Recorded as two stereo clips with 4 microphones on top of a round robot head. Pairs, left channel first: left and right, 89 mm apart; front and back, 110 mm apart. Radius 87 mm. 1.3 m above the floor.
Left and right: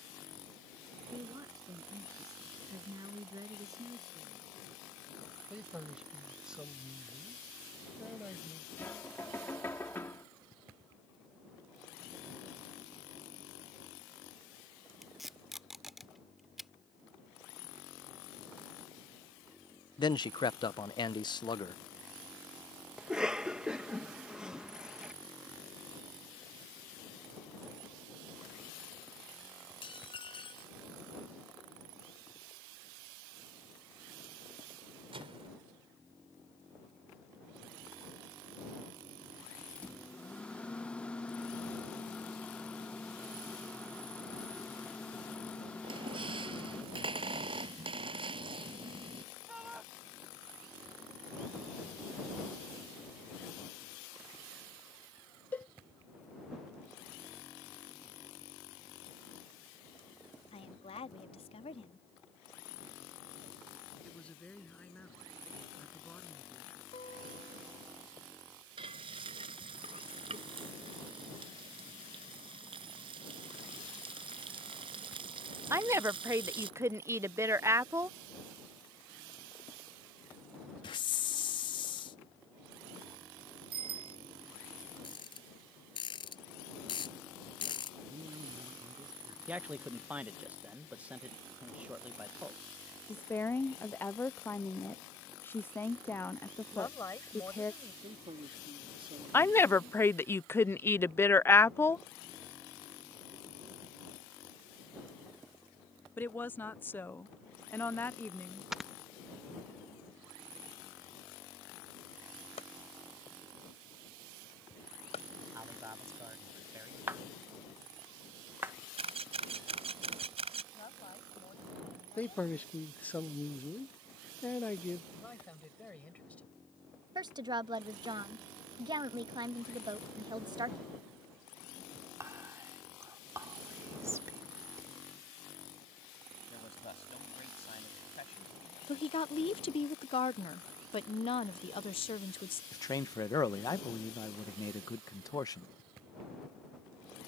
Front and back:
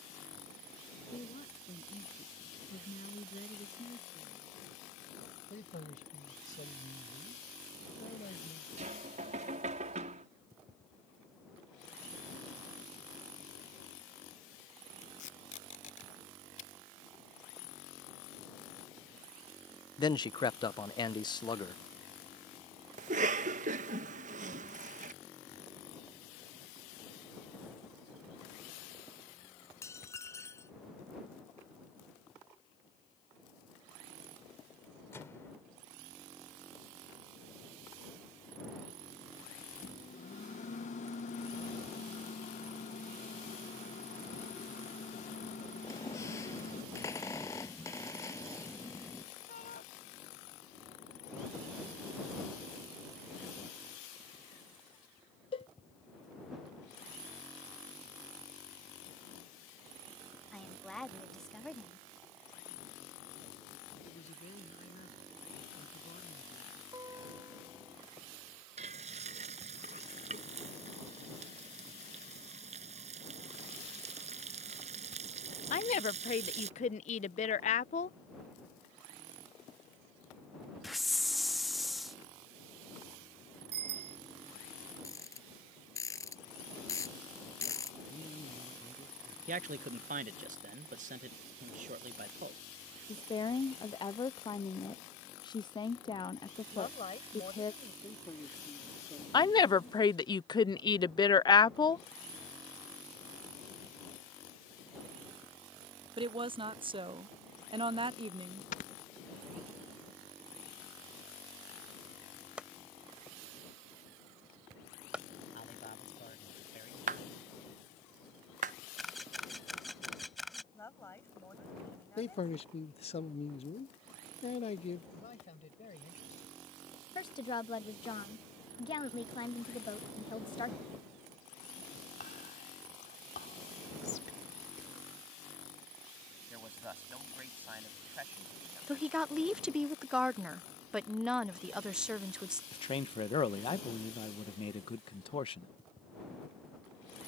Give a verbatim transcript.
They watched them anxiously, because now we dreaded a snowstorm. They furnished me with some news. Brown Eyes moved. Then she crept up on Andy's slugger. Glad we have discovered him. It was a very high mountain at the bottom of it. I never prayed that you couldn't eat a bitter apple. He actually couldn't find it just then, but sent it home shortly by post. Despairing of ever climbing it, she sank down at the foot. Prepared... I never prayed that you couldn't eat a bitter apple. But it was not so, and on that evening, they furnished me some amusement, and I give. I found it very interesting. First to draw blood was John. He gallantly climbed into the boat and held Starkey. There was thus no great sign of depression. So he got leave to be with the gardener, but none of the other servants would. If trained for it early, I believe I would have made a good contortion.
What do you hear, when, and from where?
1.1 s a woman speaking: 45° right
5.5 s a man speaking: 10° right
8.8 s knocking: 165° left
15.0 s tape being pulled: 5° right
20.0 s a man speaking: 50° left
23.0 s a cough: 175° right
29.8 s dishes clattering: 65° left
35.1 s a microwave: 75° right
39.8 s a microwave: 10° left
45.8 s a squeak: 70° right
49.5 s a shout: 10° right
55.5 s a cowbell: 25° left
60.5 s a woman speaking: 85° left
64.0 s a man speaking: 15° left
66.9 s a guitar: 125° left
68.8 s frying: 140° right
75.7 s a woman speaking: 30° right
80.8 s a hiss: 90° left
83.7 s a bicycle bell: 135° right
85.0 s a rattle: 60° left
88.1 s a man speaking: 50° right
89.5 s a man speaking: 170° right
93.1 s a woman speaking: 30° left
96.7 s a woman speaking: 30° left
98.0 s a man speaking: 65° right
99.3 s a woman speaking: 35° left
106.2 s a woman speaking: 155° left
108.7 s snoring: 5° right
112.6 s chopping: 100° left
115.5 s a man speaking: 35° right
117.1 s a clap: 165° right
119.0 s a camera shutter: 90° right
120.7 s a woman speaking: 70° left
122.2 s a man speaking: 15° left
125.1 s a man speaking: 15° left
127.2 s a woman speaking: 55° right
132.2 s whispering: 30° right
136.5 s a man speaking: 105° left
138.9 s a woman speaking: 100° left
142.7 s a man speaking: 40° left